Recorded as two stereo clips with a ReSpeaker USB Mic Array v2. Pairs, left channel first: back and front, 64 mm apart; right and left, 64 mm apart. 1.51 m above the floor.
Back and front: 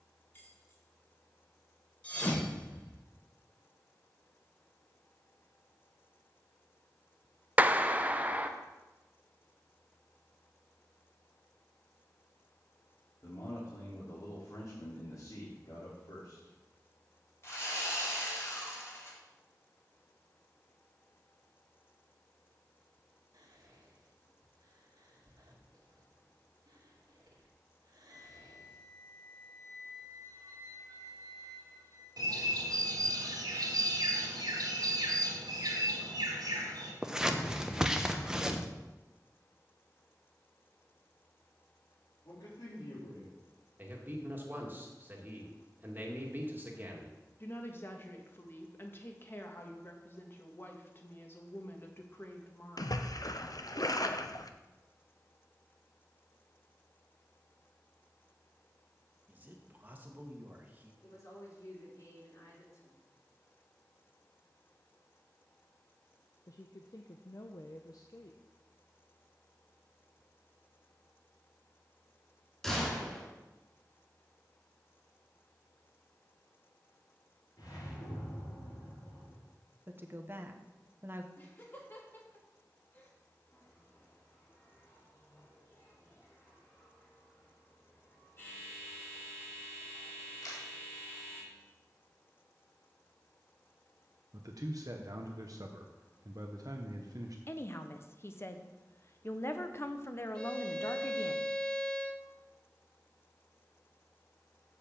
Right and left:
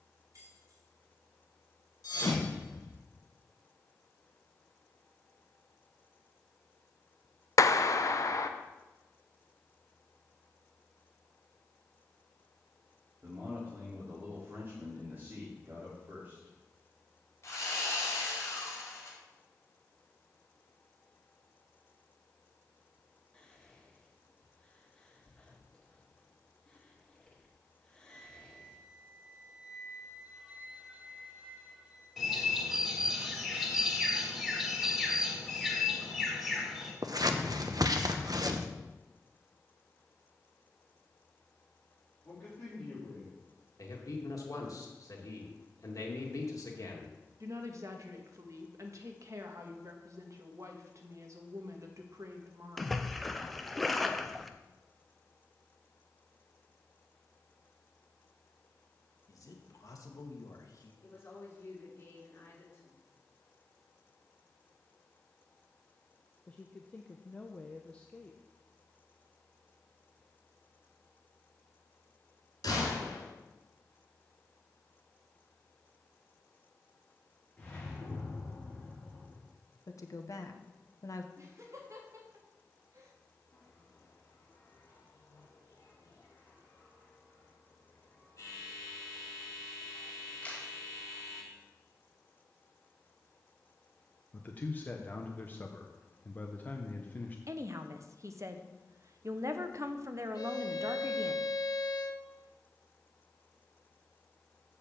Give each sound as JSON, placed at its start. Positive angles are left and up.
{"t": 0.3, "sound": "keys jangling", "azimuth_deg": 125, "distance_m": 4.5}
{"t": 2.0, "sound": "a thud", "azimuth_deg": -110, "distance_m": 2.5}
{"t": 7.6, "sound": "a clap", "azimuth_deg": -65, "distance_m": 0.6}
{"t": 13.2, "sound": "a man speaking", "azimuth_deg": 150, "distance_m": 3.0}
{"t": 17.4, "sound": "sawing", "azimuth_deg": -135, "distance_m": 4.0}
{"t": 23.3, "sound": "whispering", "azimuth_deg": -15, "distance_m": 2.0}
{"t": 28.1, "sound": "a flute", "azimuth_deg": 20, "distance_m": 2.0}
{"t": 32.2, "sound": "a bird", "azimuth_deg": 5, "distance_m": 2.5}
{"t": 37.0, "sound": "scissors", "azimuth_deg": 80, "distance_m": 0.9}
{"t": 42.2, "sound": "a man speaking", "azimuth_deg": -155, "distance_m": 4.0}
{"t": 43.8, "sound": "a man speaking", "azimuth_deg": -60, "distance_m": 2.0}
{"t": 47.4, "sound": "a woman speaking", "azimuth_deg": 125, "distance_m": 1.5}
{"t": 52.8, "sound": "a splash", "azimuth_deg": 180, "distance_m": 0.7}
{"t": 59.3, "sound": "a man speaking", "azimuth_deg": -60, "distance_m": 1.7}
{"t": 61.0, "sound": "a woman speaking", "azimuth_deg": -140, "distance_m": 4.0}
{"t": 66.5, "sound": "a woman speaking", "azimuth_deg": -160, "distance_m": 0.7}
{"t": 72.6, "sound": "a gunshot", "azimuth_deg": -95, "distance_m": 5.0}
{"t": 77.6, "sound": "a whoosh", "azimuth_deg": -155, "distance_m": 5.0}
{"t": 79.9, "sound": "a woman speaking", "azimuth_deg": -55, "distance_m": 1.0}
{"t": 81.4, "sound": "laughter", "azimuth_deg": 130, "distance_m": 3.5}
{"t": 83.5, "sound": "a bell", "azimuth_deg": -125, "distance_m": 3.5}
{"t": 90.4, "sound": "a camera shutter", "azimuth_deg": -155, "distance_m": 1.8}
{"t": 94.3, "sound": "a man speaking", "azimuth_deg": -25, "distance_m": 0.9}
{"t": 97.5, "sound": "a woman speaking", "azimuth_deg": 130, "distance_m": 0.9}
{"t": 100.3, "sound": "a violin", "azimuth_deg": -105, "distance_m": 0.7}